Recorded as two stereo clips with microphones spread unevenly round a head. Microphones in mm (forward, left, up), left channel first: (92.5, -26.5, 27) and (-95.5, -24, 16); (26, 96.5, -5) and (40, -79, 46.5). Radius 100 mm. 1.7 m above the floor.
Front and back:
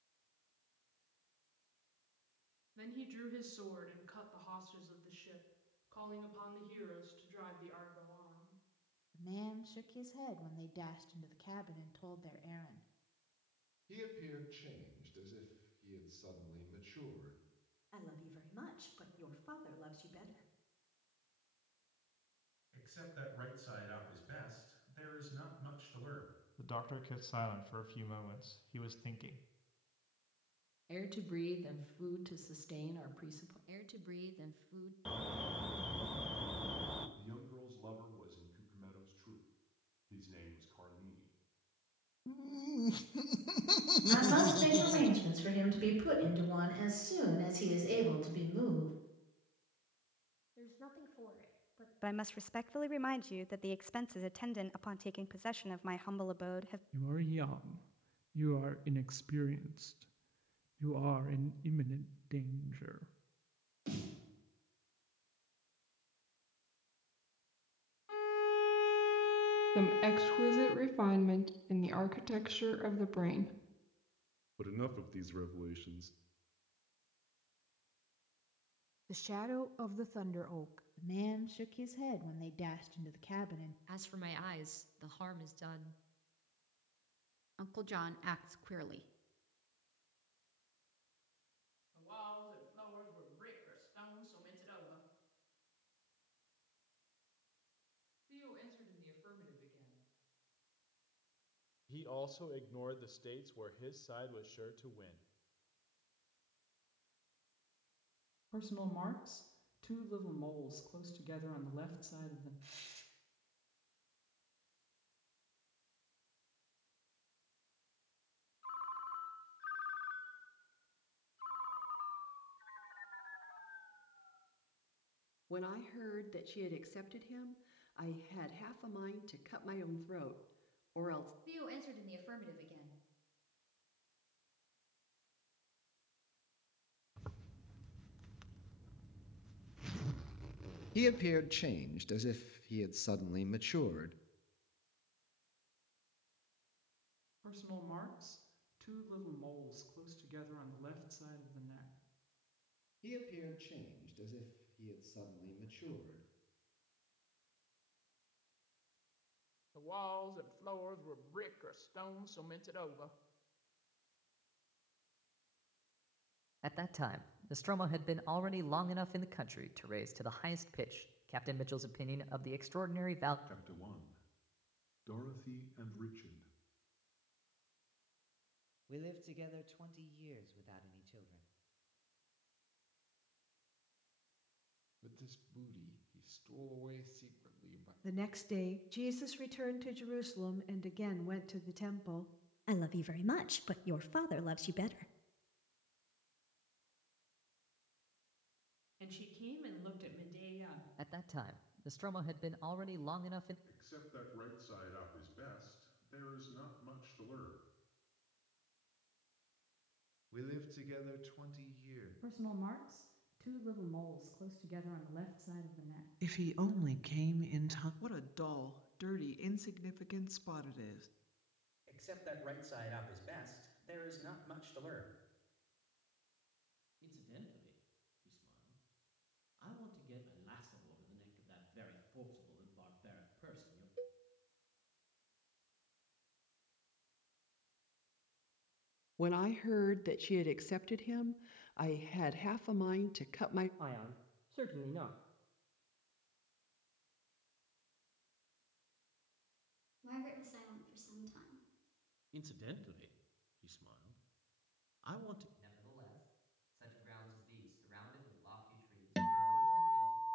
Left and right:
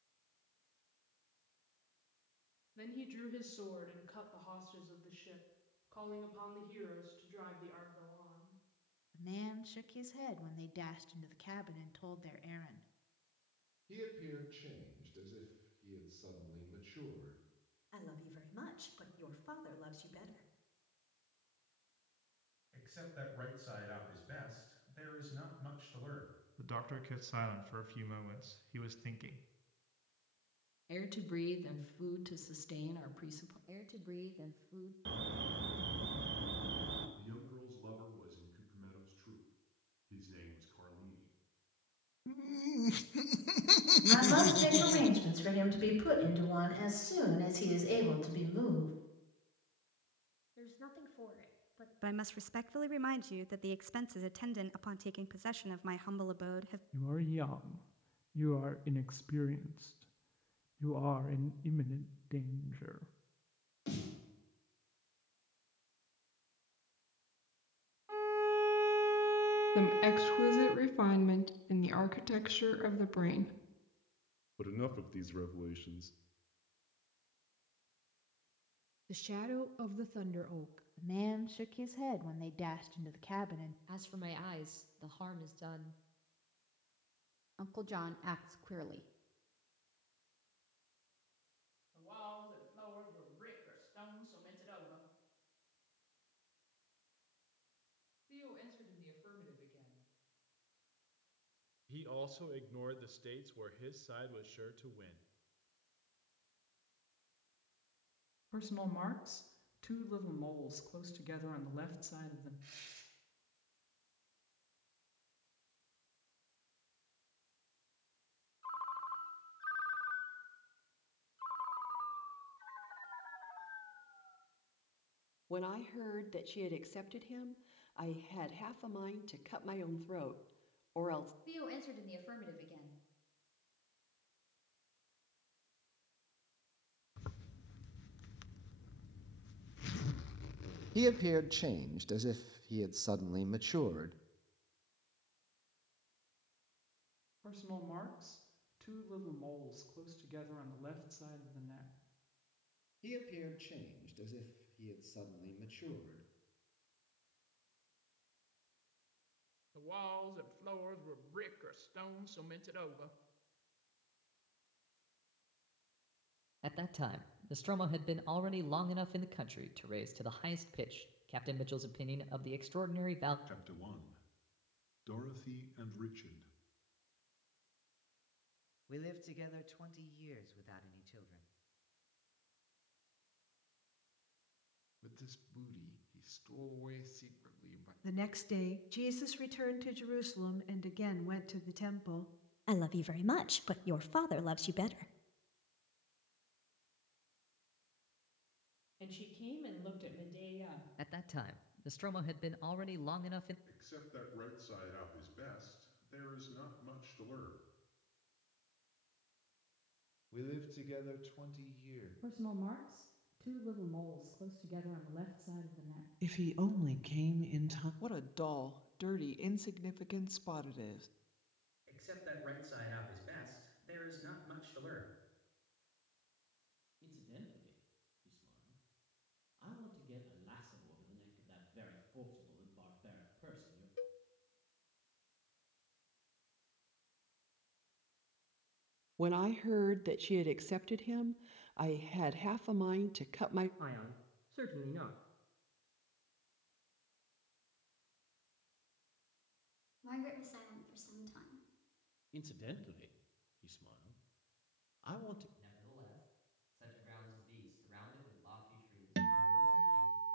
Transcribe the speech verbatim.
Then he drew his sword and cut the hawsers of the ship, calling upon the heroes to drive the Argo on. The man shook his head when they dashed into the cabin and told their errand. He appeared changed, as if he had suddenly matured. I love you very much, but your father loves you better. Except that right side up is best, there is not much to learn. The doctor kept silent for a few moments. He was thinking. Air to breathe and food to sustain are presupposed. Air to breathe and food. The young girl's lover was in Cucumetto's troop. His name was Carlini. I must make arrangements for him to be put into one as soon as he is able to be moved. There's nothing for it, but... But I must respectfully remind you that the expenses attendant upon taking possession of my humble abode have... You are young. You are inexperienced. You are in imminent danger. Some exquisite refinement in the architecture of the brain. But enough of these revelations. The shadow of the Thunder Oak. The man shook his head when they dashed into the cabin and... As for my eyes, the harm is done. Uncle John acts queerly. The walls and floors were brick or stone cemented over. Theo answered in the affirmative again. He also ignored the states where his side was sure to win. Personal marks, two little moles close together on the left side of them. When I heard that she had accepted him, I had half a mind to cut my own throat, or else... Theo answered in the affirmative again. He appeared changed, as if he had suddenly matured. Personal marks, two little moles close together on the left side of the neck. He appeared changed, as if he had suddenly matured. The walls and floors were brick or stone cemented over. At that time, Nostromo had been already long enough in the country to raise to the highest pitch Captain Mitchell's opinion of the extraordinary value. Chapter one. Dorothy and Richard. We lived together twenty years without any children. With this booty, he stole away secretly. But the next day, Jesus returned to Jerusalem and again went to the temple. I love you very much, but your father loves you better. And she came and looked at Medea. At that time, Nostromo had been already long enough in... Except that right side up is best, there is not much to learn. We lived together twenty years. Personal marks, two little moles close together on the left side of the neck. If he only came in time. What a dull, dirty, insignificant spot it is. Except that right side up is best, there is not much to learn. Incidentally, he smiled, I want to get a lasso over the neck of that very forcible and barbaric person you're... When I heard that she had accepted him, I had half a mind to cut my... Ion, certainly not. Margaret was silent for some time. Incidentally, he smiled, I want to... Nevertheless, such grounds as these, surrounded with lofty trees, are more tempting to...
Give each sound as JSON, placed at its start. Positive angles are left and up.
{"t": 2.8, "sound": "a woman speaking", "azimuth_deg": 140, "distance_m": 3.5}
{"t": 9.1, "sound": "a woman speaking", "azimuth_deg": 70, "distance_m": 1.2}
{"t": 13.9, "sound": "a man speaking", "azimuth_deg": -150, "distance_m": 4.5}
{"t": 17.9, "sound": "a woman speaking", "azimuth_deg": 85, "distance_m": 4.0}
{"t": 22.7, "sound": "a man speaking", "azimuth_deg": -170, "distance_m": 9.5}
{"t": 26.6, "sound": "a man speaking", "azimuth_deg": -65, "distance_m": 1.4}
{"t": 30.9, "sound": "a woman speaking", "azimuth_deg": 95, "distance_m": 2.5}
{"t": 33.7, "sound": "a woman speaking", "azimuth_deg": -155, "distance_m": 1.2}
{"t": 35.0, "sound": "an alarm", "azimuth_deg": -90, "distance_m": 1.8}
{"t": 37.2, "sound": "a man speaking", "azimuth_deg": -110, "distance_m": 5.0}
{"t": 42.3, "sound": "laughter", "azimuth_deg": 65, "distance_m": 1.0}
{"t": 44.1, "sound": "a woman speaking", "azimuth_deg": 125, "distance_m": 7.0}
{"t": 50.6, "sound": "a woman speaking", "azimuth_deg": 80, "distance_m": 4.0}
{"t": 52.0, "sound": "a woman speaking", "azimuth_deg": -85, "distance_m": 0.6}
{"t": 56.9, "sound": "a woman speaking", "azimuth_deg": -170, "distance_m": 0.5}
{"t": 63.9, "sound": "a snare drum", "azimuth_deg": 130, "distance_m": 4.0}
{"t": 68.1, "sound": "a violin", "azimuth_deg": -15, "distance_m": 0.6}
{"t": 69.8, "sound": "a woman speaking", "azimuth_deg": 90, "distance_m": 1.3}
{"t": 74.6, "sound": "a man speaking", "azimuth_deg": 140, "distance_m": 1.4}
{"t": 79.1, "sound": "a woman speaking", "azimuth_deg": -105, "distance_m": 0.6}
{"t": 81.0, "sound": "a woman speaking", "azimuth_deg": -5, "distance_m": 0.6}
{"t": 83.9, "sound": "a woman speaking", "azimuth_deg": -150, "distance_m": 1.0}
{"t": 87.6, "sound": "a woman speaking", "azimuth_deg": -150, "distance_m": 0.9}
{"t": 91.9, "sound": "a woman speaking", "azimuth_deg": 175, "distance_m": 9.0}
{"t": 98.3, "sound": "a woman speaking", "azimuth_deg": 145, "distance_m": 6.5}
{"t": 101.9, "sound": "a man speaking", "azimuth_deg": -70, "distance_m": 1.2}
{"t": 108.5, "sound": "a woman speaking", "azimuth_deg": 70, "distance_m": 2.5}
{"t": 112.6, "sound": "tearing paper", "azimuth_deg": -125, "distance_m": 3.0}
{"t": 118.6, "sound": "a ringtone", "azimuth_deg": 20, "distance_m": 1.6}
{"t": 125.5, "sound": "a woman speaking", "azimuth_deg": 30, "distance_m": 1.2}
{"t": 131.5, "sound": "a woman speaking", "azimuth_deg": 140, "distance_m": 3.5}
{"t": 137.2, "sound": "a zipper", "azimuth_deg": 90, "distance_m": 0.6}
{"t": 140.9, "sound": "a man speaking", "azimuth_deg": -30, "distance_m": 0.6}
{"t": 147.4, "sound": "a woman speaking", "azimuth_deg": -170, "distance_m": 3.0}
{"t": 153.0, "sound": "a man speaking", "azimuth_deg": 50, "distance_m": 5.0}
{"t": 159.8, "sound": "a woman speaking", "azimuth_deg": -70, "distance_m": 1.2}
{"t": 166.6, "sound": "a man speaking", "azimuth_deg": -105, "distance_m": 0.7}
{"t": 173.5, "sound": "a man speaking", "azimuth_deg": 80, "distance_m": 2.0}
{"t": 178.9, "sound": "a man speaking", "azimuth_deg": 115, "distance_m": 1.3}
{"t": 185.0, "sound": "a man speaking", "azimuth_deg": 115, "distance_m": 1.6}
{"t": 188.0, "sound": "a woman speaking", "azimuth_deg": 90, "distance_m": 1.2}
{"t": 192.7, "sound": "a woman speaking", "azimuth_deg": 30, "distance_m": 0.7}
{"t": 199.0, "sound": "a woman speaking", "azimuth_deg": 160, "distance_m": 4.0}
{"t": 201.0, "sound": "a man speaking", "azimuth_deg": 120, "distance_m": 0.5}
{"t": 203.7, "sound": "a man speaking", "azimuth_deg": 75, "distance_m": 4.0}
{"t": 210.3, "sound": "a man speaking", "azimuth_deg": 155, "distance_m": 2.0}
{"t": 212.2, "sound": "a woman speaking", "azimuth_deg": -145, "distance_m": 1.8}
{"t": 216.2, "sound": "a woman speaking", "azimuth_deg": -145, "distance_m": 1.1}
{"t": 218.0, "sound": "a woman speaking", "azimuth_deg": 30, "distance_m": 0.8}
{"t": 221.9, "sound": "a man speaking", "azimuth_deg": -120, "distance_m": 5.5}
{"t": 227.0, "sound": "a man speaking", "azimuth_deg": -145, "distance_m": 3.0}
{"t": 234.0, "sound": "a cowbell", "azimuth_deg": 110, "distance_m": 0.5}
{"t": 239.2, "sound": "a woman speaking", "azimuth_deg": -45, "distance_m": 0.5}
{"t": 243.8, "sound": "a man speaking", "azimuth_deg": -115, "distance_m": 1.1}
{"t": 250.0, "sound": "a woman speaking", "azimuth_deg": 125, "distance_m": 5.5}
{"t": 252.3, "sound": "a man speaking", "azimuth_deg": 145, "distance_m": 1.4}
{"t": 255.6, "sound": "a man speaking", "azimuth_deg": -145, "distance_m": 7.0}
{"t": 259.2, "sound": "a guitar", "azimuth_deg": -90, "distance_m": 0.5}